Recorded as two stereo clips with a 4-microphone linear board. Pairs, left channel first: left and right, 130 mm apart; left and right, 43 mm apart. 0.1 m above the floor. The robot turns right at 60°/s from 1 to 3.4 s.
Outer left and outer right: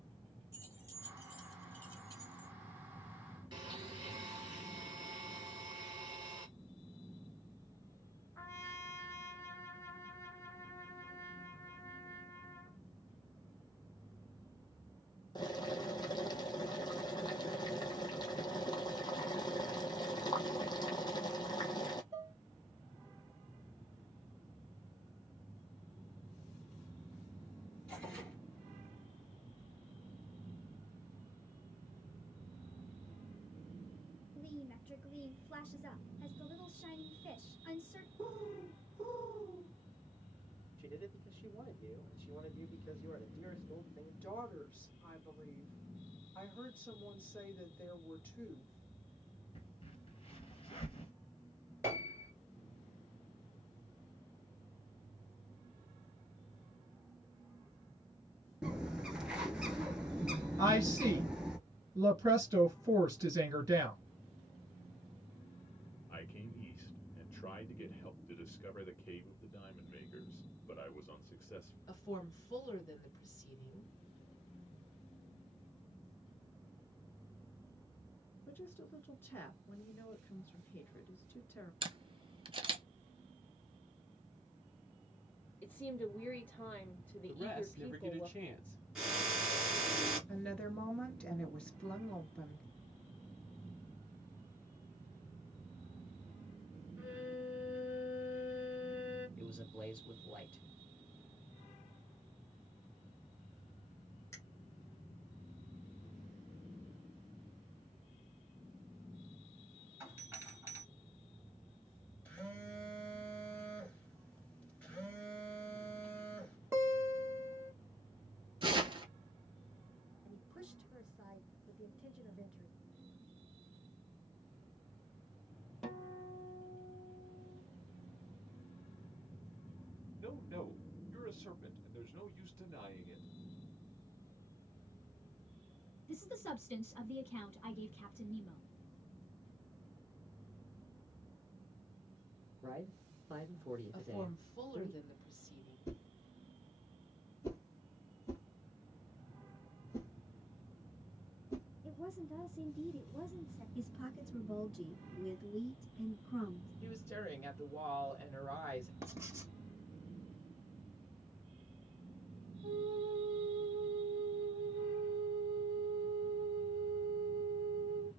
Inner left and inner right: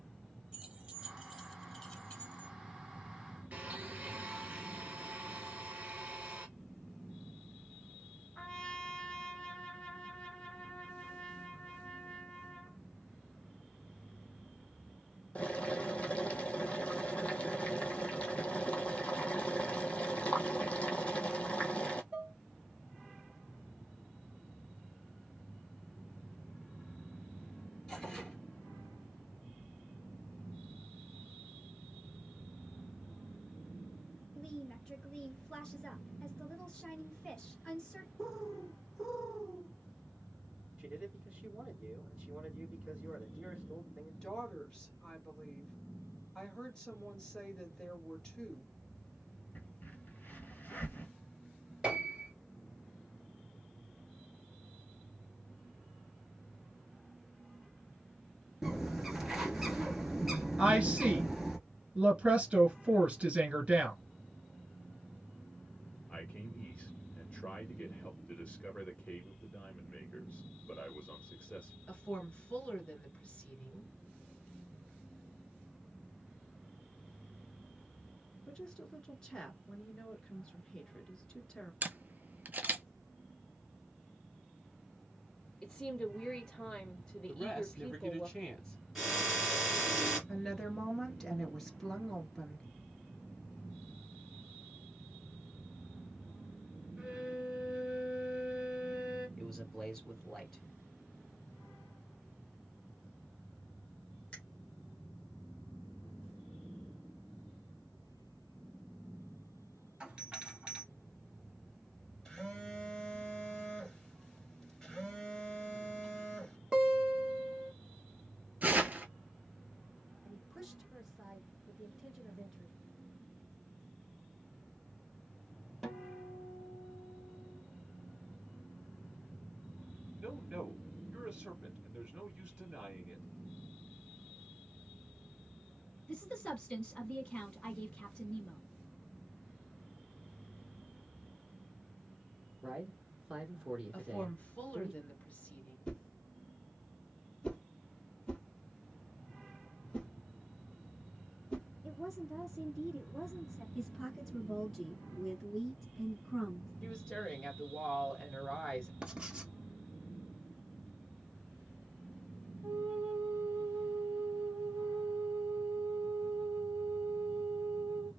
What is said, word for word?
Gleam after gleam flashes up as the little shining fish, uncertain. She did it because she wanted you, and she wanted you because you are the dearest little thing. Daughters, I believe. I heard someone say that there were two. I see. Lepresto forced his anger down. I came east and tried to get help to discover the cave of the diamond makers, but I was unsuccessful. A form fuller than the preceding. But just a little tap when you know it comes from hatred is too terrible. It seemed a weary time to the, the eager rest people. Never get a chance. Another moment and it was flung open. It was ablaze with light. And he pushed her aside with the intention of entering. No, no, you're a serpent, and there's no use denying it. This is the substance of the account I gave Captain Nemo. Ride five and forty a day. A form fuller than the preceding. It wasn't us, indeed, it wasn't. His pockets were bulgy with wheat and crumbs. He was staring at the wall, and her eyes...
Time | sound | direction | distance
0.5 | keys jangling | 20° right (ahead or behind) | 1.2 m
3.5 | a blender | 35° right (ahead or behind) | 1.1 m
8.4 | a trumpet | 20° left (ahead or behind) | 0.5 m
15.3 | boiling | 35° left (ahead or behind) | 0.6 m
22.1 | dishes clattering | 30° right (ahead or behind) | 1.3 m
27.9 | tearing paper | 10° left (ahead or behind) | 2 m
34.4 | a woman speaking | 15° left (ahead or behind) | 1.9 m
38.2 | a bird | 10° right (ahead or behind) | 1.0 m
40.8 | a man speaking | 20° right (ahead or behind) | 1.8 m
44.2 | a woman speaking | 15° left (ahead or behind) | 1.8 m
49.5 | a crack | 45° left (ahead or behind) | 1.0 m
51.8 | a piano | 20° right (ahead or behind) | 1.8 m
58.6 | a bird | 5° right (ahead or behind) | 1.1 m
60.6 | a woman speaking | 25° right (ahead or behind) | 1.5 m
66.1 | a man speaking | 25° left (ahead or behind) | 1.2 m
71.9 | a woman speaking | 30° left (ahead or behind) | 1.5 m
78.5 | a woman speaking | 15° left (ahead or behind) | 1.2 m
81.8 | a camera shutter | 45° right (ahead or behind) | 0.5 m
85.6 | a woman speaking | 15° left (ahead or behind) | 1.4 m
87.3 | a man speaking | 10° left (ahead or behind) | 1.8 m
89.0 | a drill | 5° right (ahead or behind) | 1.7 m
90.3 | a woman speaking | 10° left (ahead or behind) | 1.3 m
97.0 | a violin | 15° right (ahead or behind) | 1.9 m
99.4 | a man speaking | 10° left (ahead or behind) | 1.9 m
104.3 | a finger snap | 25° left (ahead or behind) | 1.5 m
110.0 | a doorbell | 20° right (ahead or behind) | 1.8 m
112.2 | a phone buzzing | 10° left (ahead or behind) | 1.8 m
116.7 | a guitar | 20° right (ahead or behind) | 1.1 m
118.6 | tearing paper | 40° right (ahead or behind) | 0.7 m
120.2 | a woman speaking | 5° right (ahead or behind) | 1.1 m
125.8 | a guitar | 5° left (ahead or behind) | 1.2 m
130.2 | a man speaking | 20° right (ahead or behind) | 1.9 m
136.1 | a woman speaking | 20° left (ahead or behind) | 1.5 m
142.6 | a man speaking | 20° right (ahead or behind) | 1.1 m
143.9 | a woman speaking | 35° left (ahead or behind) | 1.3 m
145.9 | a whoosh | 25° left (ahead or behind) | 1.2 m
151.8 | a woman speaking | 5° right (ahead or behind) | 1.4 m
153.8 | a woman speaking | centre (ahead or behind) | 1.6 m
156.8 | a woman speaking | 20° left (ahead or behind) | 1.5 m
159.0 | writing | 20° right (ahead or behind) | 0.9 m
162.6 | a flute | 35° right (ahead or behind) | 0.8 m